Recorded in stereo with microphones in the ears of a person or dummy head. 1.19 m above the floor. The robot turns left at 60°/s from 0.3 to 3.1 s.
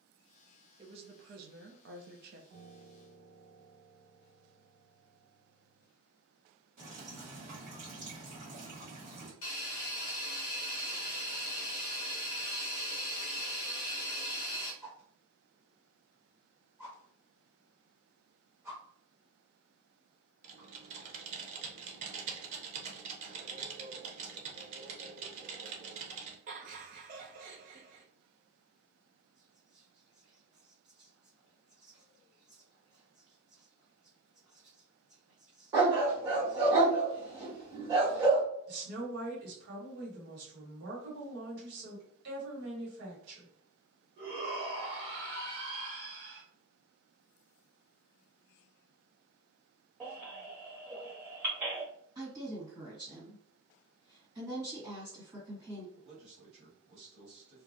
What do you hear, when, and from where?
0.8 s a woman speaking: 30° right, 0.5 m; by 2.4 s 125° right, 0.5 m
2.5 s a piano: 115° right, 1.6 m; by 5.9 s 150° right, 1.6 m
6.8 s dripping: 45° right (ahead or behind), 1.2 m
9.4 s a hiss: 60° left (ahead or behind), 0.7 m
14.8 s a whoosh: 10° right (ahead or behind), 1.0 m
20.4 s typing on a keyboard: 45° right (ahead or behind), 0.6 m
26.5 s laughter: 45° right (ahead or behind), 0.5 m
29.4 s whispering: 20° right (ahead or behind), 1.4 m
35.7 s a dog barking: 25° right (ahead or behind), 1.2 m
38.7 s a woman speaking: 65° right (ahead or behind), 1.2 m
44.2 s a shout: 55° right (ahead or behind), 1.4 m
50.0 s a baby crying: 10° right (ahead or behind), 1.0 m
52.1 s a woman speaking: 25° right (ahead or behind), 1.5 m
56.0 s a man speaking: 55° right (ahead or behind), 1.3 m